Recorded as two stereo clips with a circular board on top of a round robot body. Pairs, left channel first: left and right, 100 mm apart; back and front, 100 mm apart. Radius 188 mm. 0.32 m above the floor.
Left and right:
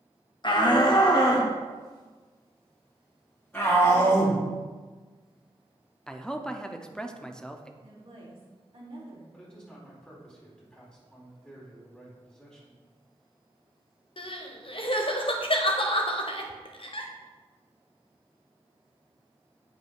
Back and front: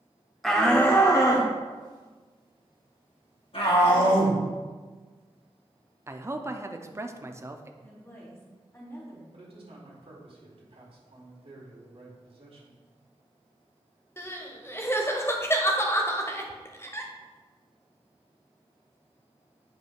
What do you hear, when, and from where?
0.4 s a shout: 90° left, 1.3 m; by 4.4 s 170° left, 3.5 m
6.1 s a man speaking: 15° left, 1.1 m
7.8 s a woman speaking: 115° right, 4 m
9.3 s a man speaking: 10° left, 4.5 m
14.2 s crying: 115° left, 1.3 m